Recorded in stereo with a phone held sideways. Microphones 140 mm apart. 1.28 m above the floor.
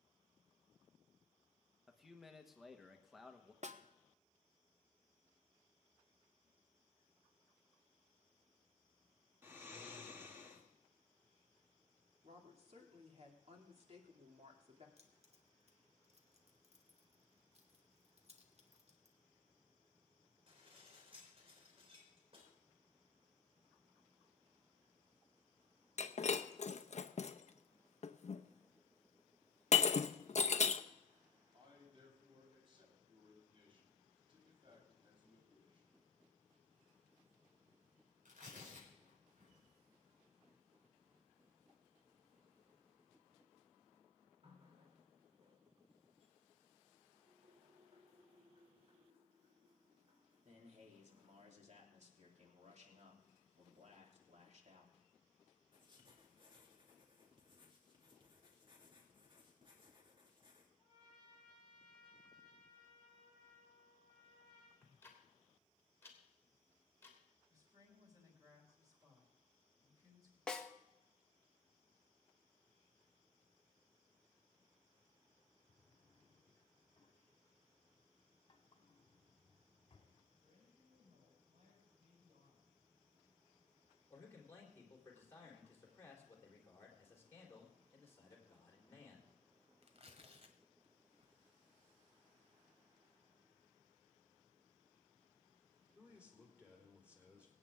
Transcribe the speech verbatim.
A few minutes later, a cloud of Robert certainly had unmistakable marks of that. Thin haze of Mars's atmosphere came rushing up, where black lashed out. The spring was in a grassy spot. Or who can blame people for desiring to suppress what they regard as a scandal in the sight of God and man? Julius looked at him with satisfaction.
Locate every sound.
1.9 s a man speaking: centre (ahead or behind), 1.3 m
3.6 s a snare drum: 60° right (ahead or behind), 0.8 m
9.4 s snoring: 20° right (ahead or behind), 2.5 m
12.2 s a woman speaking: 50° right (ahead or behind), 2.5 m
15.0 s keys jangling: 50° right (ahead or behind), 1.5 m
20.5 s dishes clattering: 45° right (ahead or behind), 3.5 m
26.0 s breaking glass: 55° left (ahead or behind), 0.8 m
31.5 s a man speaking: 40° right (ahead or behind), 9 m
38.2 s tearing paper: 75° right (ahead or behind), 5.5 m
44.4 s a running tap: 45° right (ahead or behind), 3 m
50.5 s a man speaking: 55° right (ahead or behind), 3.5 m
55.7 s writing: 40° right (ahead or behind), 2.5 m
60.8 s a trumpet: 35° right (ahead or behind), 10 m
64.8 s ticking: 15° left (ahead or behind), 3 m
67.5 s a woman speaking: 25° right (ahead or behind), 6 m
70.5 s a snare drum: 5° left (ahead or behind), 1.2 m
75.7 s a drawer: 35° left (ahead or behind), 1.9 m
80.4 s a man speaking: 55° right (ahead or behind), 8 m
84.1 s a man speaking: 20° left (ahead or behind), 4 m
89.8 s tearing paper: 50° right (ahead or behind), 1.5 m
96.0 s a man speaking: 10° right (ahead or behind), 4 m